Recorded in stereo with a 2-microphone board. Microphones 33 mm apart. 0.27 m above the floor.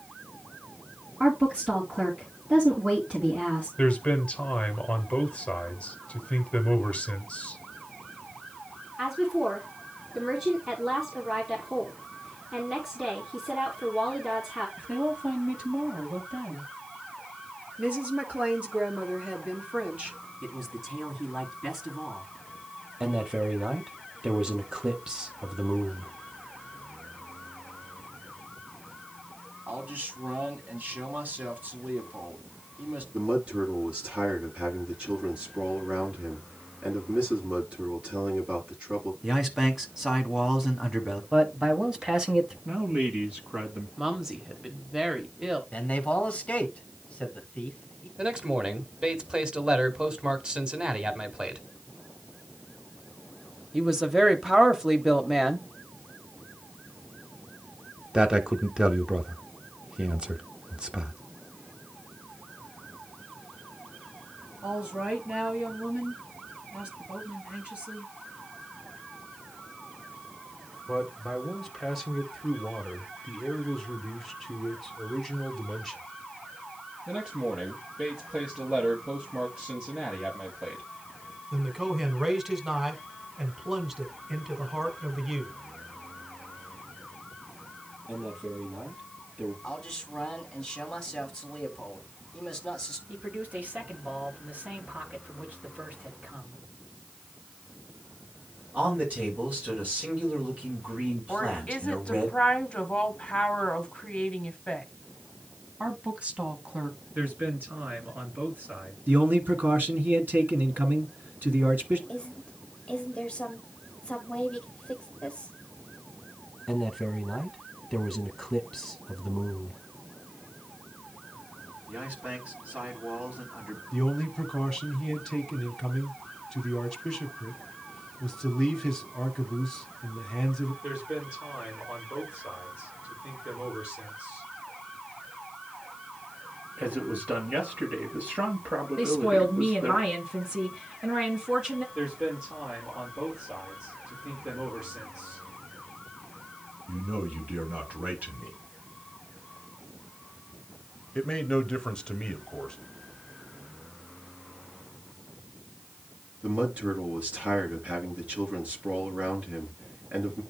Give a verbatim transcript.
Our bookstall clerk doesn't wait to be asked. There's been time on both sides to think them over since... As before, the merchant at last arrived at home, and next day he set out for Wali Dad's house. If they won't find me tomorrow, what then? Missus McLean's grandmother had been French. It was the tale he liked best of all. And that very night, there was an eclipse of the moon. I'll just run and show myself to Leopold. He must... The Mud Turtle was tired of having the children sprawl around him, and of Missus Mud Turtle telling about the trouble. The ice banks, side walls, and underbelly. But by once passing it... Now, ladies, cried them. Mumsy had been very ill. And they've all escaped, said the thief. The next morning, Bates placed a letter postmarked Cincinnati at my plate. He was a very powerfully built man. That I couldn't tell you, brother, he answered and spat. All's right now, young woman? Asked the boatman anxiously. But by once passing it through water, the air was reduced to its original dimension. The next morning, Bates placed a letter postmarked Cincinnati at my plate. Then the Kohen raised his knife and plunged it into the heart of the youth. And that very night, there... I'll just run and show myself to Leopold. He must not sus- He produced a second ball from the same pocket from which the first had come. On the table stood a singular-looking green plant. Or is it deprived of all power of creating effect? Our bookstall clerk... There's been time on both sides. The only precaution he had taken in coming to the Archbishop... Isn't, isn't there some, some way we can fix this? And that very night, there was an eclipse of the moon. The ice banks, side walls, and under... The only precaution he had taken in coming to the Archbishopric was to leave his arquebus in the hands of... There's been time on both sides to think them over since... As it was done yesterday, the strong probability... They spoiled me in my infancy, and my unfortunate... There's been time on both sides to think them over since... You know you dare not write to me. It made no difference to me, of course. The Mud Turtle was tired of having the children sprawl around him, and of...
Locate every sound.
1.2 s a woman speaking: 35° right (ahead or behind), 3 m
3.8 s a man speaking: 25° left (ahead or behind), 1.2 m
9.0 s a woman speaking: 15° right (ahead or behind), 3.5 m
14.8 s a woman speaking: 30° right (ahead or behind), 7.5 m
17.8 s a woman speaking: 40° right (ahead or behind), 2 m
20.4 s a man speaking: 5° right (ahead or behind), 3.5 m
23.0 s a man speaking: 25° right (ahead or behind), 1.1 m
29.7 s a man speaking: 55° right (ahead or behind), 1.7 m
33.1 s a man speaking: 35° right (ahead or behind), 5 m
39.2 s a man speaking: 10° right (ahead or behind), 1.9 m
41.3 s a man speaking: 20° right (ahead or behind), 1.5 m
42.6 s a man speaking: 35° right (ahead or behind), 2.5 m
44.0 s a woman speaking: 15° right (ahead or behind), 1.0 m
45.7 s a man speaking: 30° left (ahead or behind), 2 m
48.2 s a man speaking: 25° right (ahead or behind), 1.2 m
53.7 s a woman speaking: 15° right (ahead or behind), 0.9 m
58.1 s a man speaking: 25° right (ahead or behind), 1.0 m
64.6 s a woman speaking: 40° right (ahead or behind), 5 m
70.9 s a man speaking: 5° right (ahead or behind), 1.4 m
77.1 s a man speaking: 35° right (ahead or behind), 3.5 m
81.5 s a man speaking: 15° right (ahead or behind), 1.6 m
88.1 s a man speaking: 25° right (ahead or behind), 5.5 m
89.6 s a man speaking: 10° left (ahead or behind), 2.5 m
93.1 s a man speaking: 50° right (ahead or behind), 3 m
98.7 s a man speaking: 50° right (ahead or behind), 4.5 m
101.3 s a woman speaking: 30° left (ahead or behind), 1.6 m
105.8 s a woman speaking: 40° right (ahead or behind), 1.5 m
107.2 s a man speaking: 60° right (ahead or behind), 3.5 m
109.1 s a man speaking: 65° right (ahead or behind), 2.5 m
112.1 s a woman speaking: 25° left (ahead or behind), 1.0 m
116.7 s a man speaking: 10° left (ahead or behind), 1.0 m
121.9 s a man speaking: 45° right (ahead or behind), 2.5 m
123.9 s a man speaking: 10° left (ahead or behind), 1.8 m
130.8 s a man speaking: 35° right (ahead or behind), 7 m
136.8 s a man speaking: 55° right (ahead or behind), 4.5 m
139.0 s a woman speaking: 25° right (ahead or behind), 3 m
141.9 s a man speaking: 35° right (ahead or behind), 5.5 m
146.9 s a man speaking: 55° right (ahead or behind), 5 m
151.2 s a man speaking: 25° left (ahead or behind), 1.0 m
156.4 s a man speaking: 40° right (ahead or behind), 3 m